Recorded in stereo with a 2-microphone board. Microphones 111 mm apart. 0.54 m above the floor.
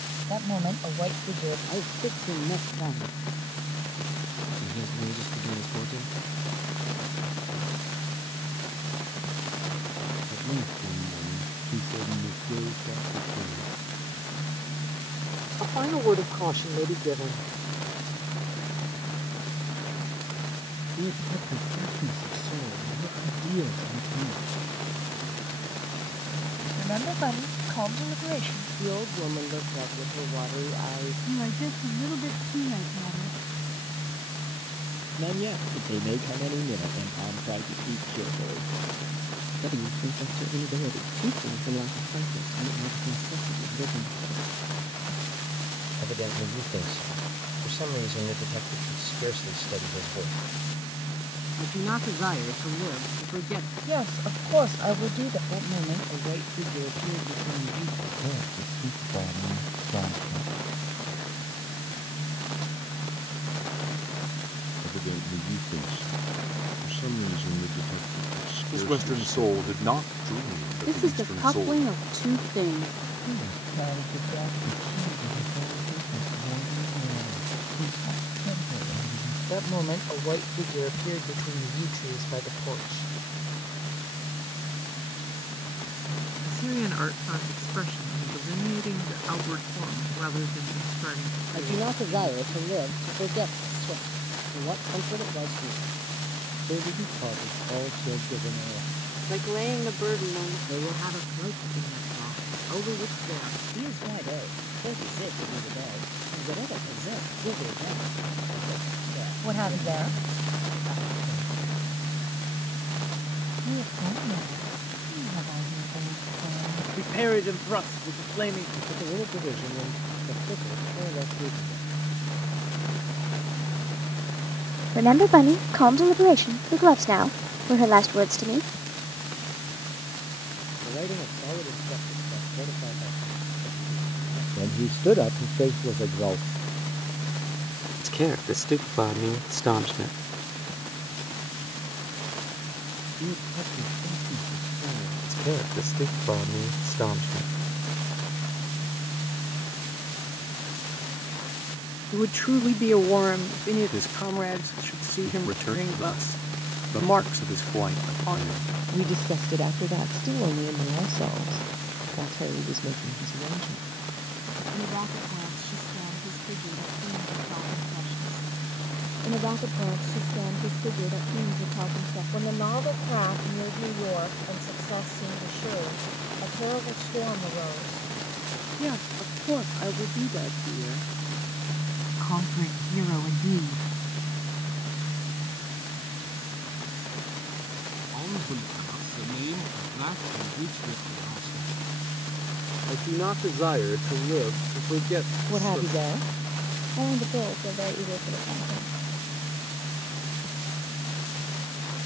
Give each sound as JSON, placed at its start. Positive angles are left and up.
{"t": 0.3, "sound": "a woman speaking", "side_deg": -40}
{"t": 1.7, "sound": "a man speaking", "side_deg": 45}
{"t": 4.6, "sound": "a man speaking", "side_deg": 60}
{"t": 10.3, "sound": "a man speaking", "side_deg": -75}
{"t": 15.6, "sound": "a woman speaking", "side_deg": -35}
{"t": 21.0, "sound": "a man speaking", "side_deg": -40}
{"t": 26.8, "sound": "a woman speaking", "side_deg": 10}
{"t": 28.8, "sound": "a woman speaking", "side_deg": -45}
{"t": 31.3, "sound": "a woman speaking", "side_deg": 10}
{"t": 35.2, "sound": "a man speaking", "side_deg": -55}
{"t": 39.6, "sound": "a man speaking", "side_deg": -55}
{"t": 46.0, "sound": "a man speaking", "side_deg": -55}
{"t": 51.6, "sound": "a man speaking", "side_deg": -10}
{"t": 53.9, "sound": "a woman speaking", "side_deg": -45}
{"t": 55.5, "sound": "a woman speaking", "side_deg": -85}
{"t": 58.0, "sound": "a man speaking", "side_deg": 55}
{"t": 64.8, "sound": "a man speaking", "side_deg": 65}
{"t": 68.7, "sound": "a man speaking", "side_deg": -35}
{"t": 70.9, "sound": "a woman speaking", "side_deg": -35}
{"t": 73.3, "sound": "a woman speaking", "side_deg": 65}
{"t": 79.5, "sound": "a woman speaking", "side_deg": 40}
{"t": 86.4, "sound": "a woman speaking", "side_deg": -5}
{"t": 91.5, "sound": "a man speaking", "side_deg": -45}
{"t": 96.7, "sound": "a man speaking", "side_deg": -70}
{"t": 99.3, "sound": "a woman speaking", "side_deg": -10}
{"t": 100.7, "sound": "a man speaking", "side_deg": -30}
{"t": 103.8, "sound": "a man speaking", "side_deg": -70}
{"t": 109.4, "sound": "a woman speaking", "side_deg": -15}
{"t": 113.6, "sound": "a woman speaking", "side_deg": -75}
{"t": 117.0, "sound": "a man speaking", "side_deg": 20}
{"t": 118.8, "sound": "a man speaking", "side_deg": 0}
{"t": 125.0, "sound": "a woman speaking", "side_deg": -30}
{"t": 130.8, "sound": "a man speaking", "side_deg": 25}
{"t": 134.6, "sound": "a man speaking", "side_deg": 15}
{"t": 138.0, "sound": "a man speaking", "side_deg": 0}
{"t": 143.2, "sound": "a man speaking", "side_deg": -60}
{"t": 145.2, "sound": "a man speaking", "side_deg": 25}
{"t": 152.1, "sound": "a man speaking", "side_deg": 20}
{"t": 158.9, "sound": "a woman speaking", "side_deg": -45}
{"t": 164.7, "sound": "a woman speaking", "side_deg": -55}
{"t": 169.2, "sound": "a woman speaking", "side_deg": -30}
{"t": 172.3, "sound": "a woman speaking", "side_deg": 70}
{"t": 178.8, "sound": "a woman speaking", "side_deg": 0}
{"t": 182.2, "sound": "a woman speaking", "side_deg": 30}
{"t": 188.1, "sound": "a man speaking", "side_deg": -50}
{"t": 192.9, "sound": "a man speaking", "side_deg": -25}
{"t": 195.5, "sound": "a woman speaking", "side_deg": -25}
{"t": 197.0, "sound": "a woman speaking", "side_deg": -20}